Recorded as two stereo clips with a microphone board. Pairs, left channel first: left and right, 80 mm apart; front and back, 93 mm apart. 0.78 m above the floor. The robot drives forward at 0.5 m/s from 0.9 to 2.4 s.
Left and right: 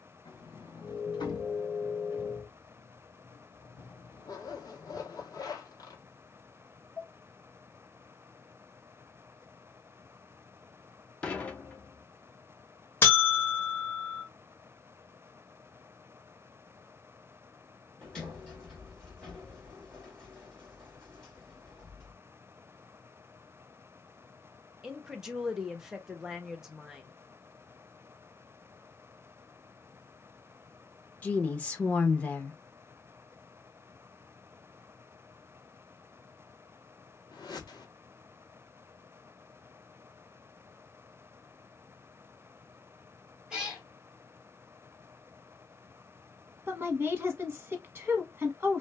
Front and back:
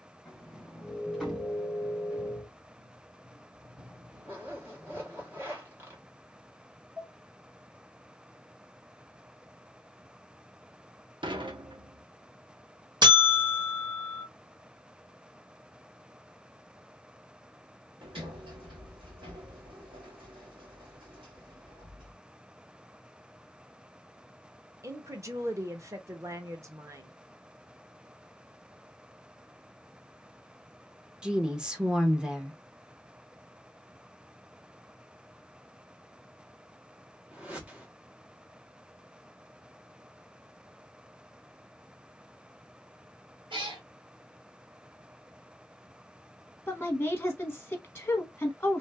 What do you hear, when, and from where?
0.2 s a sliding door: 85° left, 1.9 m; by 5.1 s 110° left, 2 m
4.2 s a zipper: 120° left, 1.2 m
7.0 s dishes clattering: 130° left, 1.5 m
11.2 s dishes clattering: 165° left, 0.8 m
13.0 s a buzzer: 150° left, 1.1 m
18.0 s a sliding door: 175° left, 2 m
24.8 s a woman speaking: 165° right, 0.7 m
31.2 s a woman speaking: 120° left, 0.7 m
37.3 s a whoosh: 110° left, 1.1 m
43.5 s a cat meowing: 170° right, 2.0 m
46.7 s a woman speaking: 45° right, 0.7 m